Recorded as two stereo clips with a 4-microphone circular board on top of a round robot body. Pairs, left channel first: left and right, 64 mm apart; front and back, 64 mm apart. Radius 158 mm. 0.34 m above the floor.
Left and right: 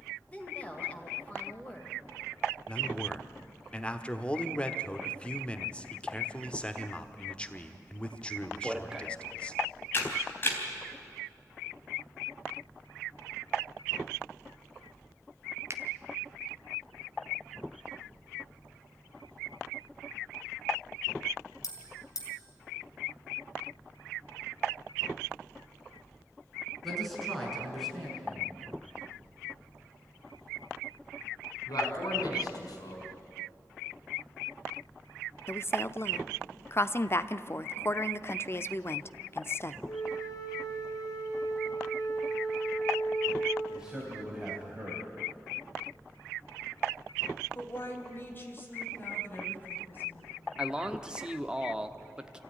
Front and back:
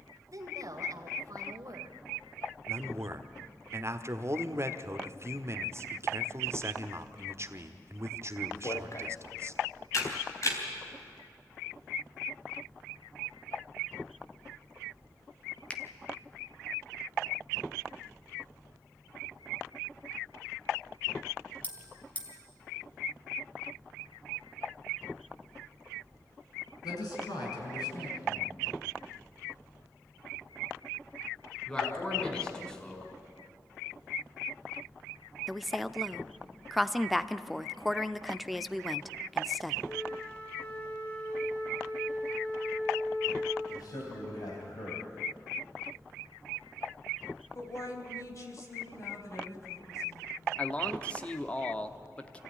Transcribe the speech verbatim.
Then Belle added the final word. None were, and after holding Redcoat a few minutes, he carefully set him up in a tree and withdrew a short distance. Let us try to understand him. You have four minutes to slow. So we sailed low, crossing back and forth, quartering the country as we went, and steady. You certainly would have heard. But why need she sleep now that everything is... I long to see you all, but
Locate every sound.
0.3 s a woman speaking: 155° left, 2.5 m
2.7 s a man speaking: 155° left, 1.6 m
8.6 s a man speaking: 15° right, 1.9 m
9.9 s a camera shutter: 35° left, 4 m
15.7 s a finger snap: 65° right, 1.6 m
21.6 s a bell: 65° left, 3.5 m
26.8 s a man speaking: straight ahead, 7 m
31.7 s a man speaking: 75° left, 6 m
35.5 s a woman speaking: 90° left, 0.9 m
39.8 s a flute: 65° left, 9 m
43.7 s a man speaking: 15° right, 3.5 m
47.5 s a woman speaking: 35° left, 4 m
50.6 s a man speaking: 35° right, 1.6 m